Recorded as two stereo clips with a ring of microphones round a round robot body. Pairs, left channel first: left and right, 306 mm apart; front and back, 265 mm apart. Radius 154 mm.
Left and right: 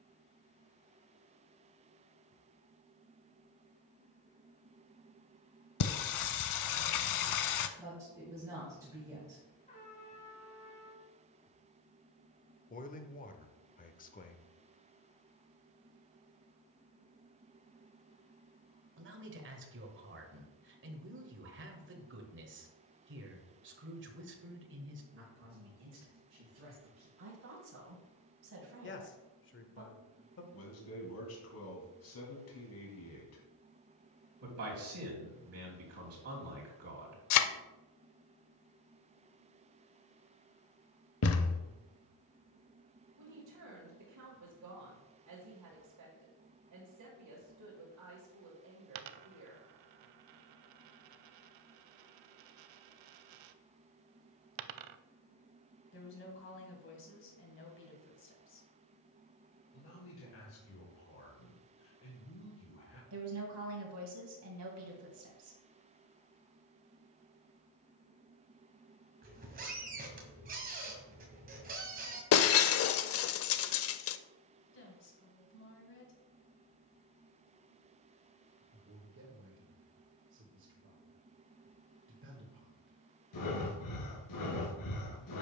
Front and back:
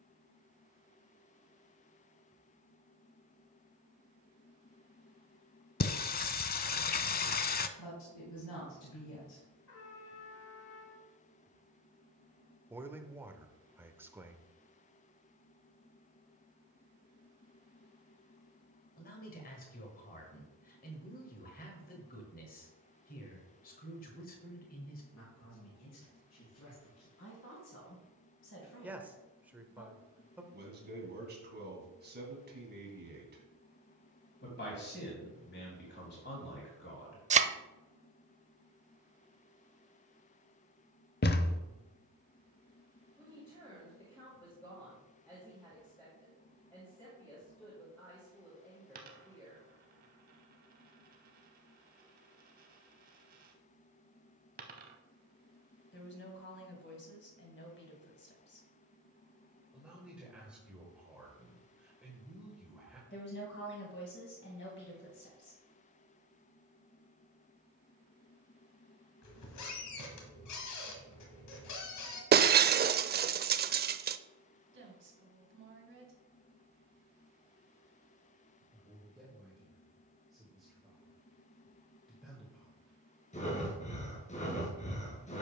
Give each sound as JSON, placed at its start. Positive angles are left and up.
{"t": 5.8, "sound": "singing", "azimuth_deg": 60, "distance_m": 0.6}
{"t": 7.8, "sound": "a woman speaking", "azimuth_deg": -10, "distance_m": 2.5}
{"t": 9.7, "sound": "a trumpet", "azimuth_deg": 25, "distance_m": 2.5}
{"t": 12.7, "sound": "a man speaking", "azimuth_deg": 110, "distance_m": 0.8}
{"t": 19.0, "sound": "a man speaking", "azimuth_deg": -50, "distance_m": 1.5}
{"t": 25.1, "sound": "a man speaking", "azimuth_deg": -40, "distance_m": 3.5}
{"t": 27.2, "sound": "a woman speaking", "azimuth_deg": -45, "distance_m": 3.0}
{"t": 28.8, "sound": "a man speaking", "azimuth_deg": 100, "distance_m": 1.2}
{"t": 30.5, "sound": "a man speaking", "azimuth_deg": 130, "distance_m": 3.0}
{"t": 34.4, "sound": "a man speaking", "azimuth_deg": -55, "distance_m": 3.0}
{"t": 37.3, "sound": "a thud", "azimuth_deg": 115, "distance_m": 0.6}
{"t": 41.2, "sound": "a thud", "azimuth_deg": 50, "distance_m": 0.7}
{"t": 43.2, "sound": "a woman speaking", "azimuth_deg": -80, "distance_m": 2.5}
{"t": 49.0, "sound": "a dropped coin", "azimuth_deg": -115, "distance_m": 0.5}
{"t": 55.9, "sound": "a woman speaking", "azimuth_deg": 40, "distance_m": 2.5}
{"t": 59.7, "sound": "a man speaking", "azimuth_deg": 95, "distance_m": 1.9}
{"t": 63.1, "sound": "a woman speaking", "azimuth_deg": -50, "distance_m": 3.0}
{"t": 69.2, "sound": "a squeak", "azimuth_deg": -30, "distance_m": 1.6}
{"t": 72.3, "sound": "breaking glass", "azimuth_deg": 130, "distance_m": 0.5}
{"t": 74.7, "sound": "a woman speaking", "azimuth_deg": 140, "distance_m": 2.5}
{"t": 78.7, "sound": "a man speaking", "azimuth_deg": -90, "distance_m": 1.6}
{"t": 83.3, "sound": "breathing", "azimuth_deg": 65, "distance_m": 2.0}